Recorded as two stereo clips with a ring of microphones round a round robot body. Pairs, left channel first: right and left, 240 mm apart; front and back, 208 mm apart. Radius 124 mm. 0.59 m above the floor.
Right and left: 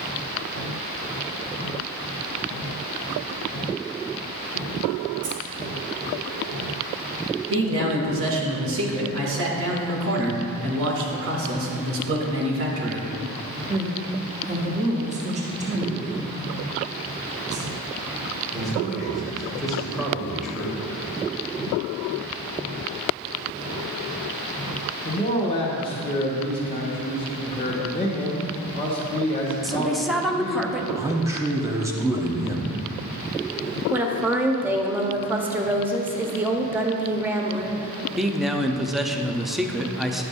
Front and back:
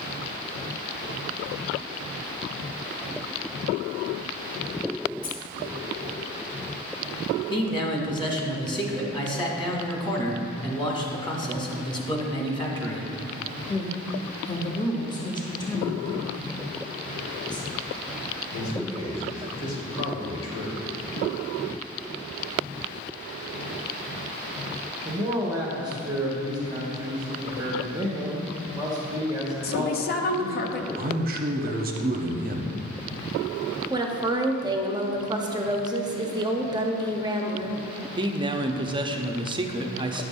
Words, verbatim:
Being now in possession of the secret, I sat down in a corner and watched the process of this book manufacturing. And the rules which determine the book. In some cases, this is probably true. The moral atmosphere of these countries compared to England must be as... So we sat on the carpet. I'm sure there's good in him. What a fine thing among the cluster roses is the old Dundee Rambler. Being now in possession of the secret, I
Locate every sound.
5.2 s keys jangling: 50° left, 3 m
7.5 s a man speaking: 65° left, 1.9 m
13.7 s a man speaking: 55° left, 1.2 m
18.5 s a man speaking: straight ahead, 2 m
25.1 s a man speaking: 130° right, 1.2 m
29.6 s a woman speaking: straight ahead, 0.8 m
31.0 s a man speaking: 165° left, 0.8 m
33.9 s a woman speaking: 155° left, 0.8 m
38.2 s a man speaking: 175° left, 0.6 m